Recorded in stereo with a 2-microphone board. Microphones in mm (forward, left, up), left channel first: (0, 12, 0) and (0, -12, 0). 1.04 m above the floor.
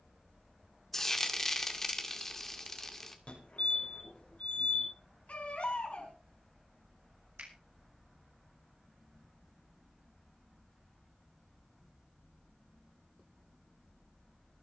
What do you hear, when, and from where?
0.9 s frying: 15° left (ahead or behind), 1.9 m
3.3 s a fire alarm: 50° left (ahead or behind), 8 m
5.3 s a baby crying: 60° left (ahead or behind), 6 m
7.4 s a finger snap: 70° right (ahead or behind), 6.5 m